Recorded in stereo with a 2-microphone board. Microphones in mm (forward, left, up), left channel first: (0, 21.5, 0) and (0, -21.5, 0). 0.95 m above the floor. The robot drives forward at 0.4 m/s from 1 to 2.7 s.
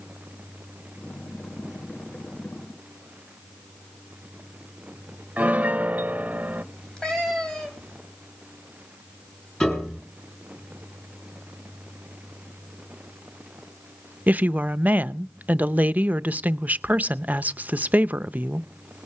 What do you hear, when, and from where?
5.4 s a piano: 35° right (ahead or behind), 0.8 m
6.7 s a cat meowing: 15° left (ahead or behind), 3 m
9.6 s a piano: 20° left (ahead or behind), 3 m
14.3 s a woman speaking: 40° right (ahead or behind), 0.5 m